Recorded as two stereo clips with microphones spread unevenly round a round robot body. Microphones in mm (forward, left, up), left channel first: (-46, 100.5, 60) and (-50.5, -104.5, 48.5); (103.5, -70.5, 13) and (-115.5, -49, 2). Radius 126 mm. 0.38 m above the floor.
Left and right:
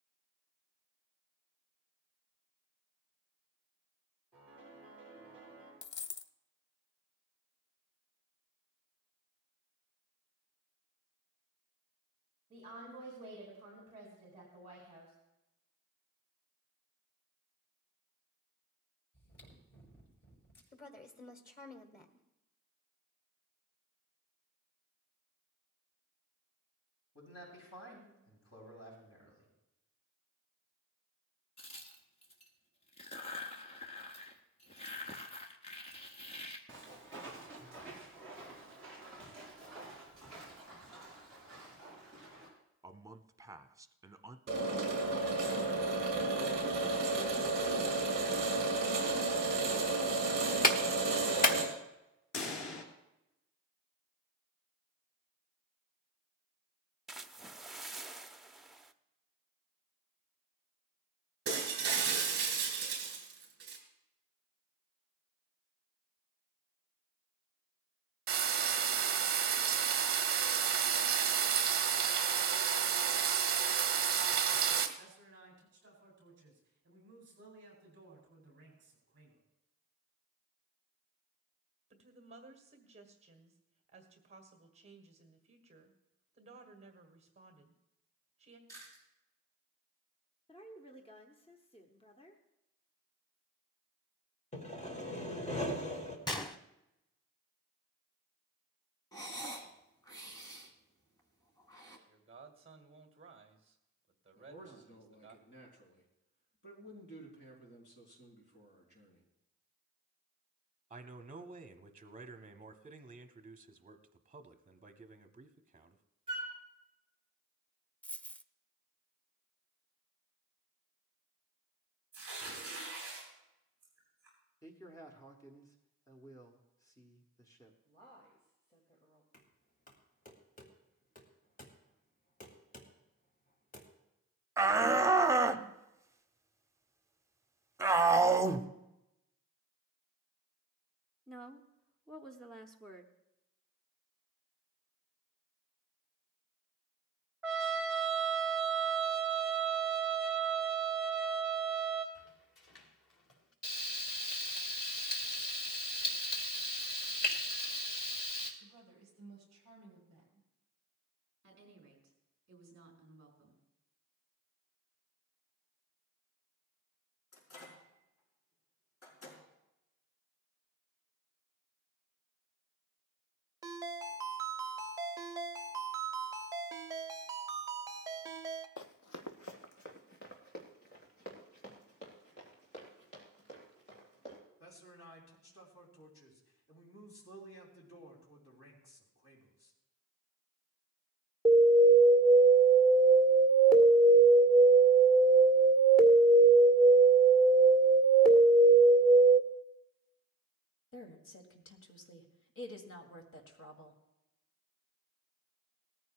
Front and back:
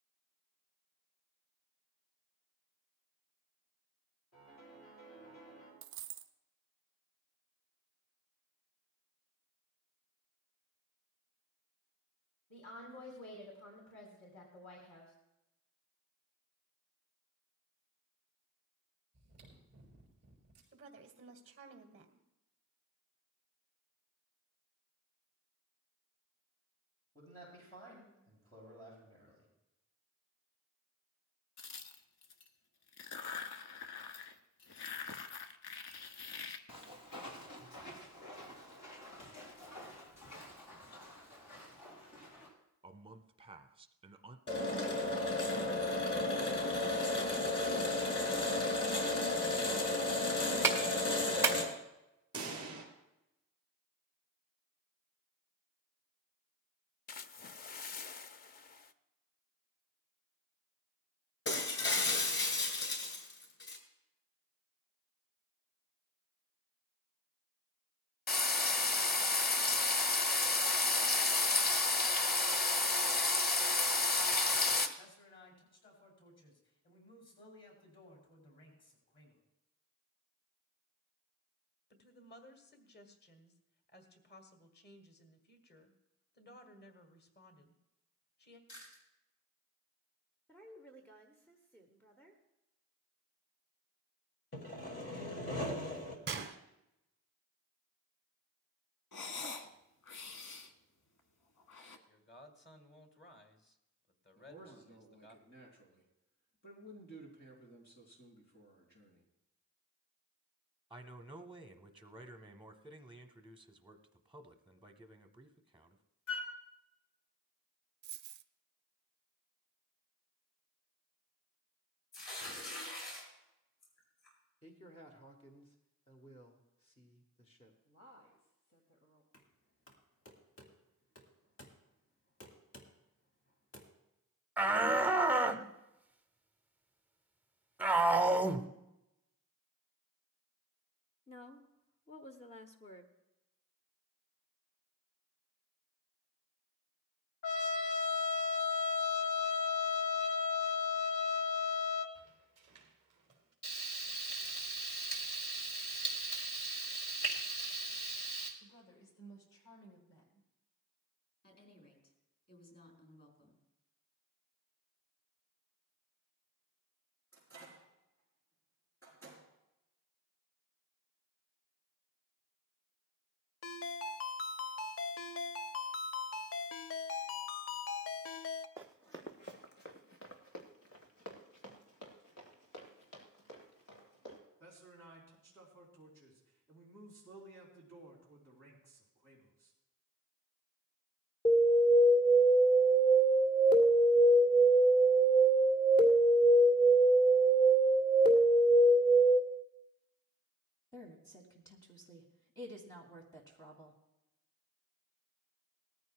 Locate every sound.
4.3 s a piano: 10° right, 9 m
5.8 s a dropped coin: 130° left, 0.7 m
12.5 s a woman speaking: 30° right, 3 m
19.1 s chewing: 105° left, 5 m
20.7 s a woman speaking: 125° left, 1.6 m
27.1 s a man speaking: 70° left, 8.5 m
31.6 s a crack: 25° left, 0.9 m
36.7 s footsteps: 15° left, 3 m; by 42.5 s straight ahead, 9.5 m
42.8 s a man speaking: 150° right, 0.9 m
44.5 s a drill: 45° right, 4.5 m
50.6 s a clap: 105° left, 1.2 m
52.3 s a pop: 100° left, 3 m
57.1 s a splash: 10° right, 0.6 m
61.5 s breaking glass: 45° right, 3 m
68.3 s frying: 50° right, 1.6 m
75.0 s a man speaking: 35° right, 7.5 m
81.9 s a woman speaking: 40° right, 1.7 m
88.7 s chewing: 10° left, 8 m
90.5 s a woman speaking: 70° left, 1.2 m
94.5 s sawing: 35° left, 1.7 m
96.3 s a gunshot: 155° left, 1.3 m
99.1 s breathing: 15° left, 1.3 m
102.1 s a man speaking: 35° right, 2 m
104.3 s a man speaking: 45° left, 4 m
110.9 s a man speaking: 105° right, 0.9 m
116.3 s a flute: 20° right, 2 m
118.0 s a dropped coin: 175° left, 0.6 m
122.1 s tearing paper: 10° right, 7.5 m
124.6 s a man speaking: 30° left, 1.3 m
127.8 s a woman speaking: 20° left, 2 m
129.3 s knocking: 35° left, 1.8 m
134.6 s a shout: 125° right, 0.9 m
141.3 s a woman speaking: straight ahead, 0.9 m
147.4 s a trumpet: 5° right, 1.4 m
152.2 s footsteps: 110° left, 2 m; by 153.5 s 105° left, 3.5 m
153.6 s frying: 60° left, 2 m
158.6 s a woman speaking: 25° right, 9.5 m
161.4 s a woman speaking: 45° right, 5 m
167.3 s a microwave: 75° left, 4.5 m
173.6 s a ringtone: 20° right, 0.7 m
178.8 s running footsteps: 95° left, 0.8 m; by 184.4 s 25° left, 6.5 m
184.6 s a man speaking: 75° left, 4 m
191.4 s an alarm: straight ahead, 2 m
200.9 s a woman speaking: 70° left, 2 m